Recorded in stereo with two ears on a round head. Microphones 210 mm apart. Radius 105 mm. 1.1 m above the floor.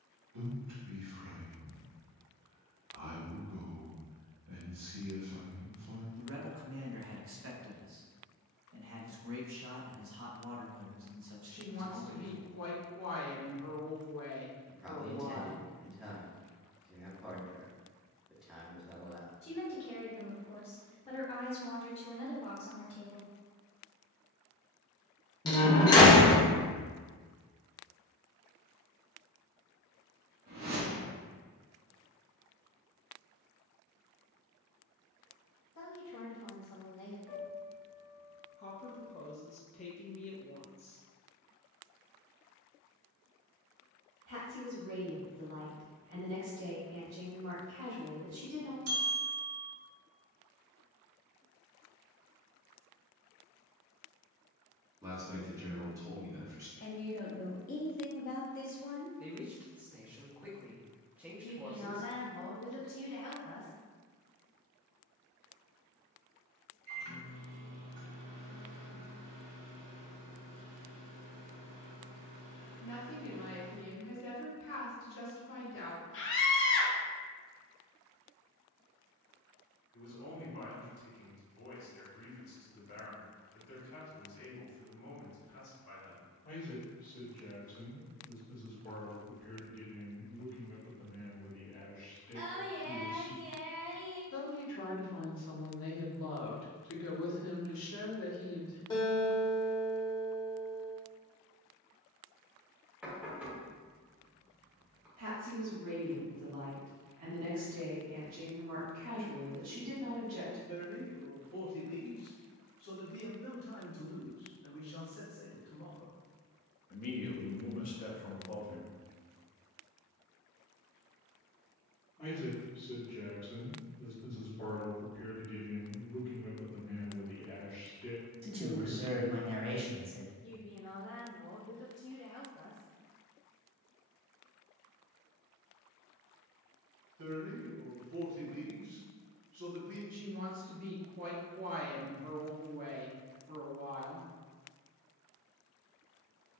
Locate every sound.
0.3 s a man speaking: 90° right, 1.2 m
6.2 s a man speaking: 55° right (ahead or behind), 0.9 m
11.5 s a woman speaking: 75° left (ahead or behind), 0.9 m
14.7 s a man speaking: centre (ahead or behind), 0.9 m
19.4 s a woman speaking: 25° left (ahead or behind), 0.7 m
25.4 s a door slam: 20° left (ahead or behind), 0.6 m
30.5 s a whoosh: 45° right (ahead or behind), 1.3 m
35.8 s a woman speaking: 60° left (ahead or behind), 1.0 m
37.3 s a piano: 45° left (ahead or behind), 1.7 m
38.6 s a woman speaking: 30° left (ahead or behind), 0.5 m
44.3 s a woman speaking: 80° right, 1.7 m
48.9 s a bell: 70° right (ahead or behind), 0.8 m
55.0 s a man speaking: 15° right (ahead or behind), 0.9 m
56.8 s a woman speaking: 35° left (ahead or behind), 0.8 m
59.2 s a man speaking: 5° right (ahead or behind), 0.6 m
61.4 s a woman speaking: 75° left (ahead or behind), 1.2 m
66.9 s a microwave: 65° right (ahead or behind), 1.9 m
72.8 s a woman speaking: 55° left (ahead or behind), 1.4 m
76.1 s a scream: 55° left (ahead or behind), 0.8 m
79.9 s a man speaking: 65° left (ahead or behind), 1.7 m
86.4 s a man speaking: 35° left (ahead or behind), 1.3 m
92.3 s singing: 30° right (ahead or behind), 1.1 m
94.3 s a woman speaking: 60° left (ahead or behind), 0.9 m
98.9 s a guitar: 20° left (ahead or behind), 0.8 m
103.0 s knocking: 5° right (ahead or behind), 1.1 m
105.2 s a woman speaking: 75° right (ahead or behind), 1.7 m
110.7 s a man speaking: 60° left (ahead or behind), 1.2 m
116.9 s a man speaking: 35° left (ahead or behind), 0.7 m
122.2 s a man speaking: 20° left (ahead or behind), 1.0 m
128.4 s a man speaking: 25° right (ahead or behind), 0.7 m
130.4 s a woman speaking: 50° left (ahead or behind), 0.8 m
137.2 s a man speaking: 65° right (ahead or behind), 1.6 m
140.1 s a woman speaking: 35° right (ahead or behind), 0.6 m